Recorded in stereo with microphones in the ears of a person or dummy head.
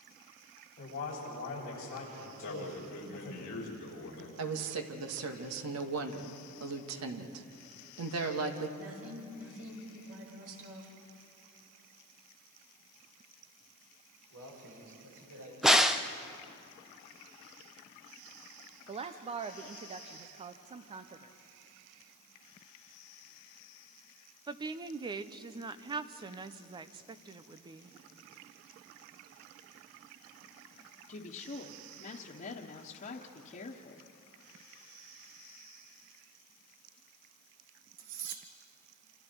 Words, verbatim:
There was the wild excitement. That would have been many years ago, wouldn't it? I was sick of the service, and no wonder. A lieutenant. And they're likely... Nothing, nothing, wanted Rostov. Well, the last bar of the introduction has caused some controversy. But being engaged is not half so nice as I expected it would be. To be sure, Master Madam Mouse tried to be careful.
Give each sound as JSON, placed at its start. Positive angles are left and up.
{"t": 0.8, "sound": "a man speaking", "side_deg": 45, "distance_m": 9.0}
{"t": 2.4, "sound": "a man speaking", "side_deg": 60, "distance_m": 4.5}
{"t": 4.4, "sound": "a woman speaking", "side_deg": -80, "distance_m": 1.9}
{"t": 8.8, "sound": "a woman speaking", "side_deg": -70, "distance_m": 5.5}
{"t": 14.3, "sound": "a man speaking", "side_deg": -80, "distance_m": 6.0}
{"t": 15.6, "sound": "a crack", "side_deg": 0, "distance_m": 0.7}
{"t": 18.9, "sound": "a woman speaking", "side_deg": -25, "distance_m": 0.7}
{"t": 24.5, "sound": "a woman speaking", "side_deg": -20, "distance_m": 0.6}
{"t": 31.1, "sound": "a woman speaking", "side_deg": 40, "distance_m": 1.2}
{"t": 38.0, "sound": "cutlery clinking", "side_deg": -70, "distance_m": 2.5}